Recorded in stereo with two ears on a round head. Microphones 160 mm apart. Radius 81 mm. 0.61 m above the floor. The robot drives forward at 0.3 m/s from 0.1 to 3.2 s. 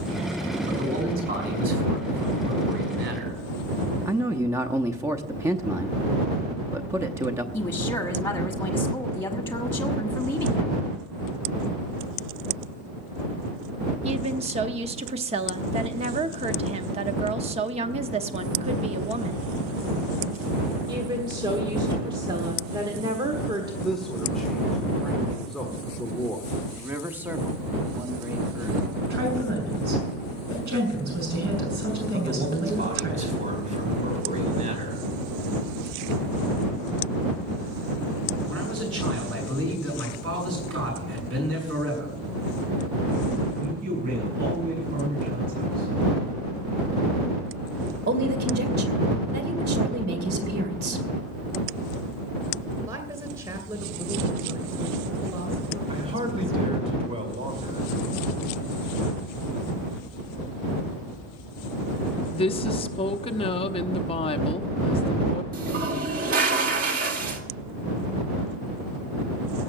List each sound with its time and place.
0.7 s a man speaking: 55° right (ahead or behind), 5.5 m; by 3.4 s 60° right (ahead or behind), 5 m
4.0 s a man speaking: 15° right (ahead or behind), 0.7 m
7.5 s a woman speaking: 15° left (ahead or behind), 1.2 m
14.0 s a woman speaking: 35° right (ahead or behind), 0.8 m
20.9 s a woman speaking: 25° right (ahead or behind), 1.3 m
23.8 s a man speaking: centre (ahead or behind), 1.4 m
26.8 s a man speaking: 10° right (ahead or behind), 1.2 m
29.1 s a woman speaking: 65° right (ahead or behind), 6 m
32.1 s a man speaking: 45° right (ahead or behind), 4.5 m
38.5 s a man speaking: 80° right, 8 m
43.5 s a man speaking: 50° right (ahead or behind), 8 m
48.1 s a woman speaking: 65° right (ahead or behind), 2 m
52.9 s a woman speaking: 25° right (ahead or behind), 2 m
55.9 s a man speaking: 35° right (ahead or behind), 3 m
62.3 s a woman speaking: 30° left (ahead or behind), 0.7 m
65.5 s a toilet flushing: 50° right (ahead or behind), 1.6 m